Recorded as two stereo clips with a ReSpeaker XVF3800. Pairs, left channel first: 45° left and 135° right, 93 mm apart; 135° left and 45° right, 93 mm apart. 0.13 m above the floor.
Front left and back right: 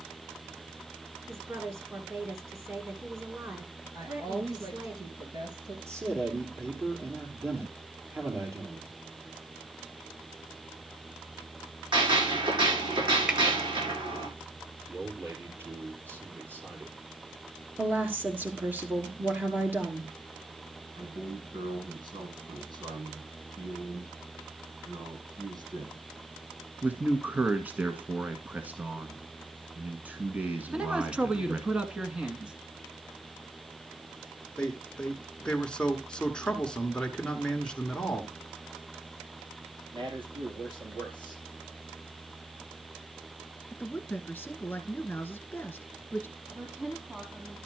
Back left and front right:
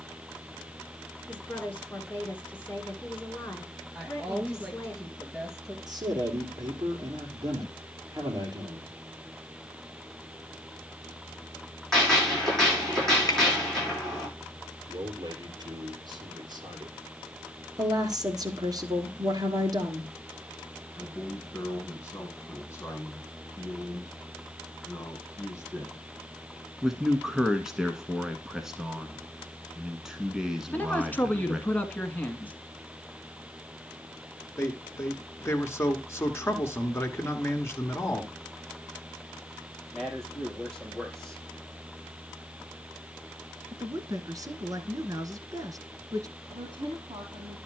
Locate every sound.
1.3 s a woman speaking: 170° right, 1.9 m
3.9 s a woman speaking: 125° right, 2.5 m
5.9 s a man speaking: 80° right, 3 m
11.9 s a gunshot: 140° right, 8 m
13.3 s a finger snap: 150° left, 1.4 m
14.9 s a man speaking: 75° right, 3 m
17.8 s a woman speaking: 70° right, 1.8 m
20.9 s a man speaking: 160° right, 5 m
26.8 s a man speaking: 120° right, 1.0 m
30.7 s a man speaking: 170° left, 1.1 m
34.6 s a man speaking: 115° left, 1.2 m
39.9 s a man speaking: 140° right, 4 m
43.7 s a man speaking: 20° right, 1.5 m
46.5 s a woman speaking: 55° right, 3 m